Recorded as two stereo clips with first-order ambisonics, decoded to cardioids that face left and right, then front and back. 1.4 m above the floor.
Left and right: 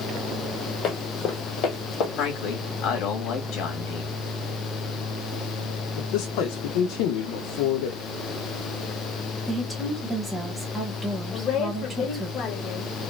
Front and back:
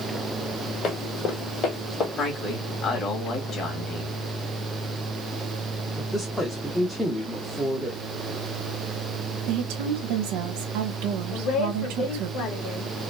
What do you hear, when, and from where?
0.8 s running footsteps: 45° left, 3 m; by 2.1 s 55° left, 2.5 m
2.2 s a man speaking: 60° left, 2 m
6.0 s a man speaking: 85° left, 0.8 m
9.5 s a woman speaking: straight behind, 1.2 m
11.3 s a woman speaking: 30° left, 2 m